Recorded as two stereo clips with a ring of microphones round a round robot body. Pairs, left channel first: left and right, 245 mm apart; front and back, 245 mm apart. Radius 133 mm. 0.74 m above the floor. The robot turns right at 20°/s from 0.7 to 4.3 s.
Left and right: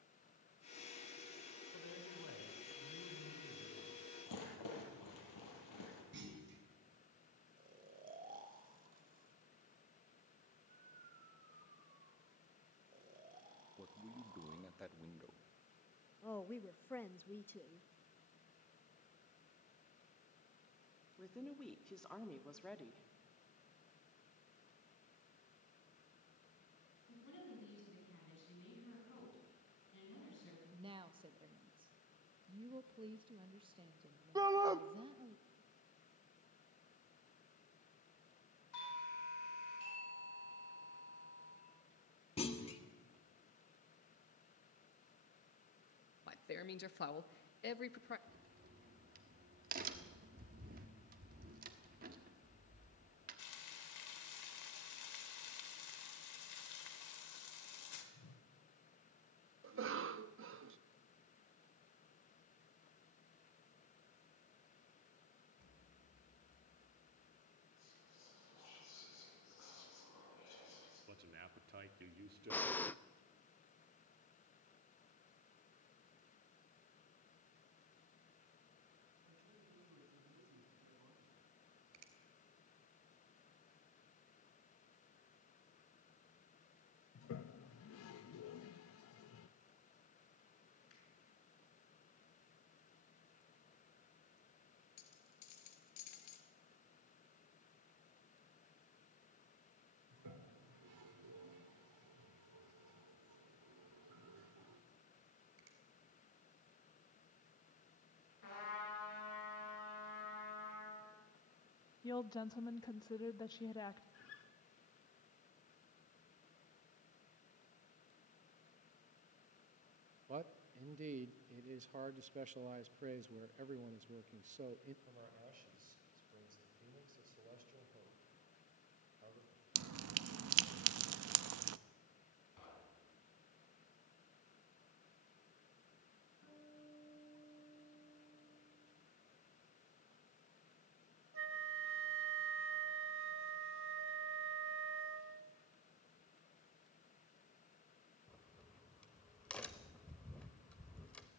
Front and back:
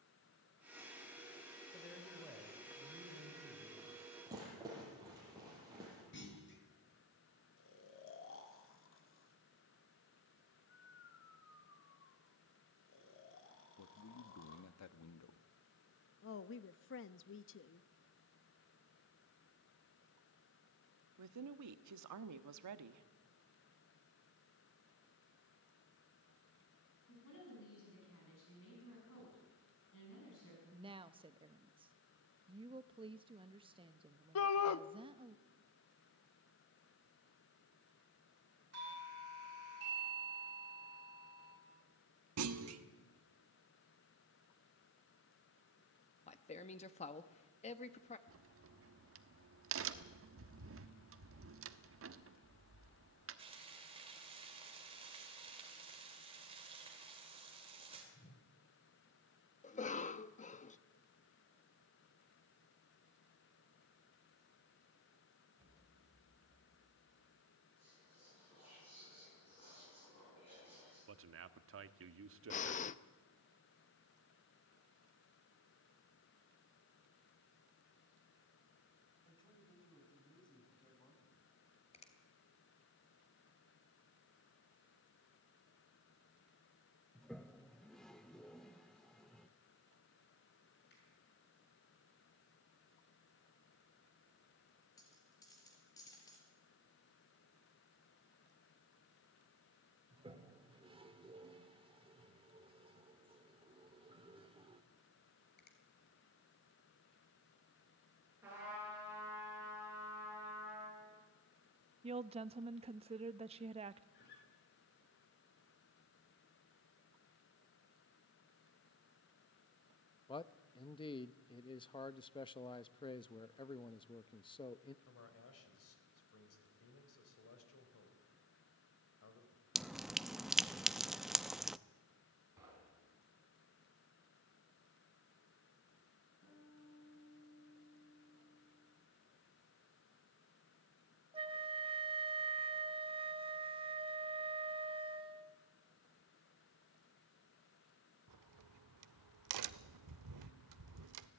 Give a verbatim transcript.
So where do you like? Do you really enjoy cooking? What were you doing at that window? Oh, we were friends, we two. Within a week, his army was ready. One of the leaves of the cabbage he made her a coat, and another served him. Now, said Aramis, you will please to understand, gentlemen. By fair means or foul, every proprietor. What an appetite you used to have. The old gentleman considered that she had acted. But, indeed, it is hard to specialize praise where everyone is working so in. From our ashes springs the phoenix of celestial hope. Out of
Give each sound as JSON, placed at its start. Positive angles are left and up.
{"t": 1.7, "sound": "a man speaking", "azimuth_deg": 80, "distance_m": 3.5}
{"t": 4.3, "sound": "a rattle", "azimuth_deg": 100, "distance_m": 6.5}
{"t": 6.1, "sound": "a clunk", "azimuth_deg": -45, "distance_m": 4.5}
{"t": 7.6, "sound": "snoring", "azimuth_deg": -35, "distance_m": 2.0}
{"t": 13.8, "sound": "a man speaking", "azimuth_deg": 0, "distance_m": 0.9}
{"t": 16.2, "sound": "a woman speaking", "azimuth_deg": 10, "distance_m": 0.7}
{"t": 21.2, "sound": "a woman speaking", "azimuth_deg": 180, "distance_m": 1.2}
{"t": 27.1, "sound": "a woman speaking", "azimuth_deg": 45, "distance_m": 7.5}
{"t": 30.7, "sound": "a woman speaking", "azimuth_deg": -135, "distance_m": 1.0}
{"t": 34.4, "sound": "a shout", "azimuth_deg": -15, "distance_m": 0.8}
{"t": 38.7, "sound": "a doorbell", "azimuth_deg": 125, "distance_m": 7.0}
{"t": 42.4, "sound": "a clunk", "azimuth_deg": 160, "distance_m": 1.4}
{"t": 46.3, "sound": "a man speaking", "azimuth_deg": 55, "distance_m": 0.9}
{"t": 48.3, "sound": "a crack", "azimuth_deg": -150, "distance_m": 1.3}
{"t": 53.4, "sound": "frying", "azimuth_deg": 110, "distance_m": 3.0}
{"t": 58.1, "sound": "a whoosh", "azimuth_deg": 65, "distance_m": 1.1}
{"t": 59.6, "sound": "a cough", "azimuth_deg": -60, "distance_m": 0.9}
{"t": 65.6, "sound": "an explosion", "azimuth_deg": 110, "distance_m": 4.5}
{"t": 67.8, "sound": "whispering", "azimuth_deg": 70, "distance_m": 8.5}
{"t": 71.1, "sound": "a man speaking", "azimuth_deg": -145, "distance_m": 1.2}
{"t": 72.5, "sound": "breathing", "azimuth_deg": 15, "distance_m": 0.6}
{"t": 79.2, "sound": "a man speaking", "azimuth_deg": -75, "distance_m": 5.5}
{"t": 81.9, "sound": "a finger snap", "azimuth_deg": -65, "distance_m": 2.5}
{"t": 87.2, "sound": "a toilet flushing", "azimuth_deg": 85, "distance_m": 0.5}
{"t": 90.9, "sound": "a finger snap", "azimuth_deg": 55, "distance_m": 7.5}
{"t": 95.0, "sound": "a dropped coin", "azimuth_deg": 80, "distance_m": 3.0}
{"t": 100.1, "sound": "a toilet flushing", "azimuth_deg": -110, "distance_m": 1.7}
{"t": 105.6, "sound": "a finger snap", "azimuth_deg": -55, "distance_m": 3.5}
{"t": 108.4, "sound": "a trumpet", "azimuth_deg": 95, "distance_m": 10.0}
{"t": 112.0, "sound": "a woman speaking", "azimuth_deg": 145, "distance_m": 0.5}
{"t": 114.1, "sound": "a guitar", "azimuth_deg": 55, "distance_m": 1.8}
{"t": 120.3, "sound": "a man speaking", "azimuth_deg": -55, "distance_m": 0.6}
{"t": 125.0, "sound": "a man speaking", "azimuth_deg": -30, "distance_m": 3.5}
{"t": 129.8, "sound": "dripping", "azimuth_deg": -90, "distance_m": 0.6}
{"t": 132.6, "sound": "knocking", "azimuth_deg": 100, "distance_m": 5.0}
{"t": 136.4, "sound": "a guitar", "azimuth_deg": 50, "distance_m": 6.0}
{"t": 141.3, "sound": "a flute", "azimuth_deg": -115, "distance_m": 1.1}
{"t": 148.3, "sound": "a crack", "azimuth_deg": 175, "distance_m": 0.9}